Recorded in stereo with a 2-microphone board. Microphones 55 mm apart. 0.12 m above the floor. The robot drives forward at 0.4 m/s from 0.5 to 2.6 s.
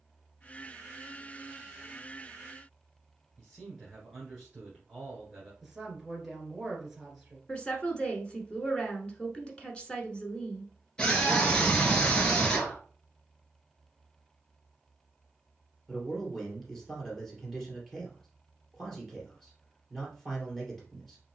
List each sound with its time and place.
3.4 s a man speaking: 5° right (ahead or behind), 1.7 m
5.6 s a woman speaking: 10° right (ahead or behind), 1.8 m
7.5 s a woman speaking: 20° left (ahead or behind), 1.1 m
11.0 s a scream: 20° left (ahead or behind), 2.5 m
15.9 s a man speaking: centre (ahead or behind), 2.5 m